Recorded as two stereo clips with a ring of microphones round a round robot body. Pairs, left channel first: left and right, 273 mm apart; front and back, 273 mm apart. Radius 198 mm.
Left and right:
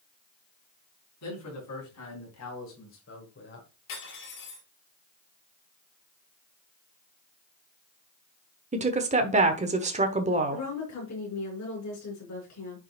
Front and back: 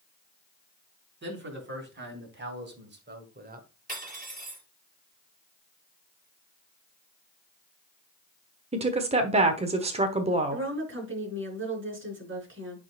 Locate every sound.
1.2 s a man speaking: 135° left, 5 m; by 3.7 s 130° left, 1.7 m
3.9 s cutlery clinking: 120° left, 5.5 m
8.7 s a woman speaking: 130° right, 1.0 m
10.5 s a woman speaking: 135° left, 4.5 m